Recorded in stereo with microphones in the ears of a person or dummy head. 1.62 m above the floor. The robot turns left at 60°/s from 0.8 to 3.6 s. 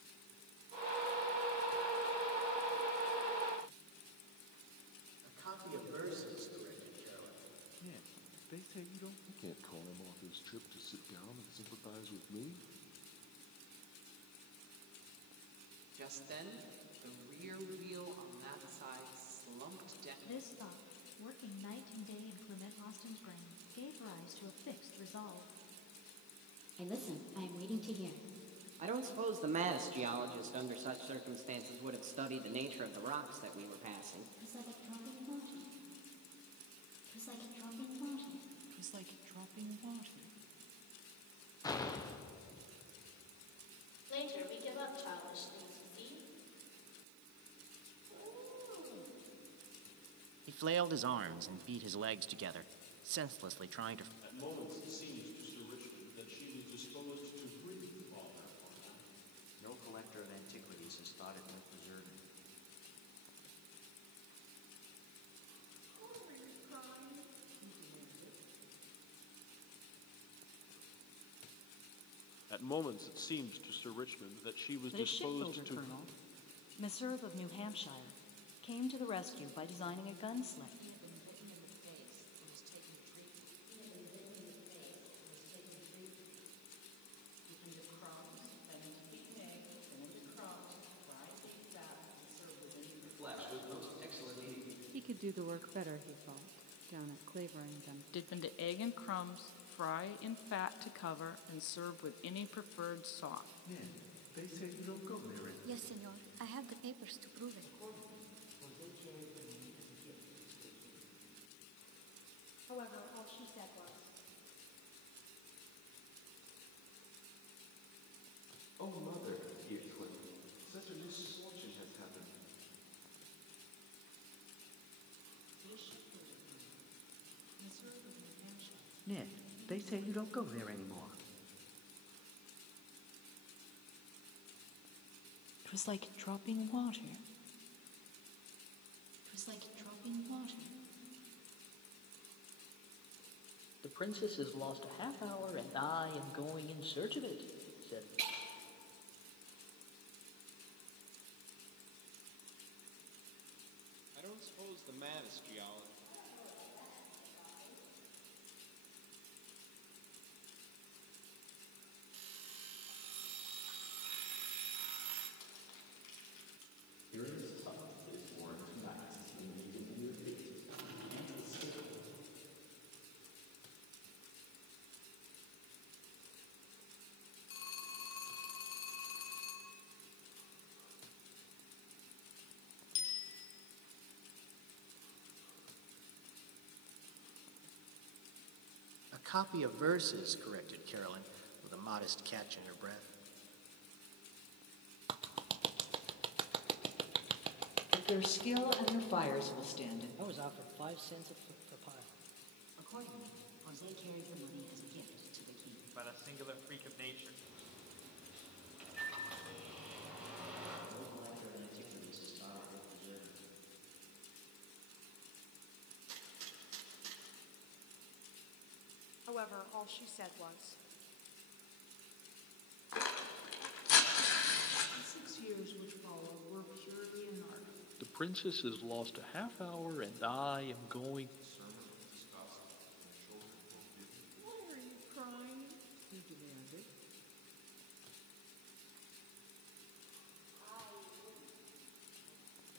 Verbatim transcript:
A copy of verses to Reggie Kelly. Yeah, they say you don't. You can't call him off his trip to sit down and sympathize with me. Just then, the rear wheel on that side slumped down. This thought, working night and day in Clement Austin's brain, gave rise to a fixed resolve. Hey, listen, I am waiting to hear. I don't suppose the mass geologist under such circumstances would have studied the nature of the rocks that we were passing. It's like a dropping water. It's like a dropping water. It's like dropping water. Later, we give up childish things, see? He flailed his arms and beat his legs together, senselessly trying to... At moments, it seems to Sir Richard that she is disposed to breathe all that water. No collector of antiquities has thought it worth preserving. At moments, it seemed to Sir Richmond that she was but disposed to... Colonel, Meserve of New Hampshire, came to the rescue by designing a gun sling. He had been bitten in the face and was taking treatment. He had been bitten in the face and was taking treatment. Eaten the crumbs, then into beaten egg, then into crumbs, fried baked out, and served with the flesh with most excellent eating. He could do the work better, he thought, down at Clavering Gun. Dipped into egg and crumbs, fry in fat to cover, and serve with any preferred sauce. Yeah, they say you don't go there. Yes, senor. I have the papers to prove it. However, all she said was... Oh, mother, he exclaimed. Such a misfortune has happened. Ned, they say you don't go there anymore. It was like dropping water. It was like dropping water. The princess has lost a half hour, and I am going in search of it, said. I don't suppose the maddest geologist. Here is tough is born tonight in the Indian Gate and the circle. A copy of verses, corrected Carolyn, with a modest catch in her breath. Their skill and their fires will stand it. I was offered five cents a foot per pile. Accordingly, Jose carried the money as a gift to the king. By a singular freak of nature. No collector of antiquities is thought worth preserving. However, all she said was... The six years which followed were purely an art. The princess has lost a half hour, and I am going. Why are you crying? He demanded.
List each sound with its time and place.
5.2 s a man speaking: 65° right (ahead or behind), 4.5 m
7.8 s a man speaking: 30° left (ahead or behind), 0.8 m
9.3 s a man speaking: 20° left (ahead or behind), 0.7 m
16.0 s a woman speaking: 45° right (ahead or behind), 2 m
20.2 s a woman speaking: 65° left (ahead or behind), 1.1 m
26.8 s a woman speaking: centre (ahead or behind), 1.5 m
28.8 s a man speaking: 35° right (ahead or behind), 0.9 m
34.4 s a woman speaking: 15° right (ahead or behind), 3.5 m
37.1 s a woman speaking: 10° left (ahead or behind), 3.5 m
38.7 s a woman speaking: 35° right (ahead or behind), 0.7 m
41.6 s an explosion: 20° left (ahead or behind), 1.1 m
44.1 s a woman speaking: 70° left (ahead or behind), 6 m
48.1 s a cat meowing: 40° right (ahead or behind), 3 m
50.5 s a man speaking: 65° right (ahead or behind), 0.6 m
54.2 s a man speaking: 45° left (ahead or behind), 4 m
59.6 s a man speaking: 45° left (ahead or behind), 2 m
65.9 s a woman speaking: 75° right (ahead or behind), 2.5 m
72.5 s a man speaking: 20° left (ahead or behind), 0.5 m
74.9 s a woman speaking: 30° left (ahead or behind), 0.9 m
80.8 s a woman speaking: 70° right (ahead or behind), 2.5 m
83.7 s a woman speaking: 25° left (ahead or behind), 8 m
87.5 s a woman speaking: 65° left (ahead or behind), 6.5 m
93.0 s a man speaking: 10° right (ahead or behind), 7.5 m
94.9 s a woman speaking: 40° right (ahead or behind), 0.6 m
98.1 s a woman speaking: 60° left (ahead or behind), 0.6 m
103.7 s a man speaking: 45° left (ahead or behind), 3 m
105.7 s a woman speaking: 55° right (ahead or behind), 0.7 m
107.6 s a man speaking: 10° left (ahead or behind), 5 m
112.7 s a woman speaking: 40° left (ahead or behind), 2.0 m
118.8 s a man speaking: 60° left (ahead or behind), 3 m
125.6 s a woman speaking: 60° right (ahead or behind), 3.5 m
129.1 s a man speaking: centre (ahead or behind), 0.9 m
135.7 s a woman speaking: 30° left (ahead or behind), 0.6 m
139.3 s a woman speaking: 65° right (ahead or behind), 2.5 m
143.8 s a man speaking: 25° left (ahead or behind), 1.2 m
148.2 s breaking glass: 35° right (ahead or behind), 5.5 m
154.2 s a man speaking: 40° right (ahead or behind), 1.3 m
156.1 s a woman speaking: 90° left, 5.5 m
162.1 s an alarm clock: 30° right (ahead or behind), 1.5 m
165.4 s crushing: 75° left (ahead or behind), 6.5 m
167.1 s a man speaking: 70° left (ahead or behind), 4.5 m
170.7 s dripping: 80° right, 6 m
177.5 s a phone ringing: 65° left (ahead or behind), 3 m
182.9 s a bicycle bell: 80° left, 7 m
189.1 s a man speaking: 70° right (ahead or behind), 1.0 m
195.1 s a clap: 30° right (ahead or behind), 0.6 m
197.9 s a woman speaking: 35° left (ahead or behind), 2.0 m
200.2 s a man speaking: 30° right (ahead or behind), 0.8 m
202.8 s a man speaking: 85° right, 3.5 m
205.9 s a man speaking: 10° right (ahead or behind), 1.4 m
207.4 s a microwave: 5° right (ahead or behind), 9.5 m
210.9 s a man speaking: 25° right (ahead or behind), 8.5 m
216.1 s a gunshot: 70° right (ahead or behind), 3.5 m
219.3 s a woman speaking: 50° left (ahead or behind), 0.8 m
222.9 s tearing paper: 65° left (ahead or behind), 2.5 m
224.9 s a woman speaking: 85° left, 2 m
228.0 s a man speaking: 5° left (ahead or behind), 0.7 m
231.4 s a man speaking: 65° right (ahead or behind), 4.5 m
234.4 s a woman speaking: 30° right (ahead or behind), 0.9 m
240.6 s a woman speaking: 20° right (ahead or behind), 3 m